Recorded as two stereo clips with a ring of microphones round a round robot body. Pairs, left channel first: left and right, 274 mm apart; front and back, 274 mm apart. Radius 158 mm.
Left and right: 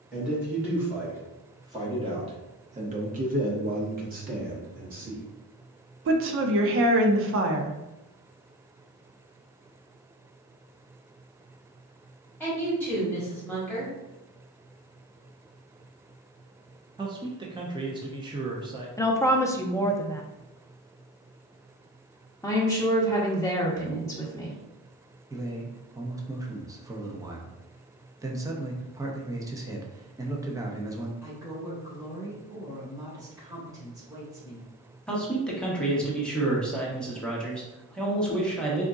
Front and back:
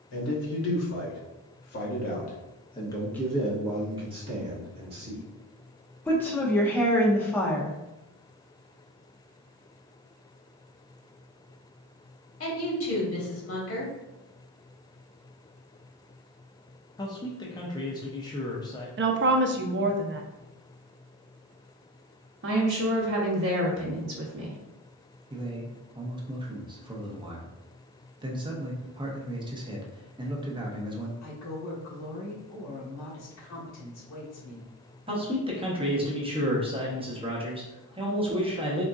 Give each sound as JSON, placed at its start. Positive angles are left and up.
{"t": 0.1, "sound": "a man speaking", "azimuth_deg": -5, "distance_m": 1.8}
{"t": 6.0, "sound": "a woman speaking", "azimuth_deg": -80, "distance_m": 0.7}
{"t": 12.4, "sound": "a woman speaking", "azimuth_deg": 10, "distance_m": 1.6}
{"t": 17.0, "sound": "a man speaking", "azimuth_deg": -50, "distance_m": 0.6}
{"t": 19.0, "sound": "a woman speaking", "azimuth_deg": 165, "distance_m": 0.7}
{"t": 22.4, "sound": "a woman speaking", "azimuth_deg": 165, "distance_m": 0.9}
{"t": 25.3, "sound": "a man speaking", "azimuth_deg": -145, "distance_m": 0.8}
{"t": 31.2, "sound": "a woman speaking", "azimuth_deg": -15, "distance_m": 1.6}
{"t": 35.1, "sound": "a man speaking", "azimuth_deg": 170, "distance_m": 1.1}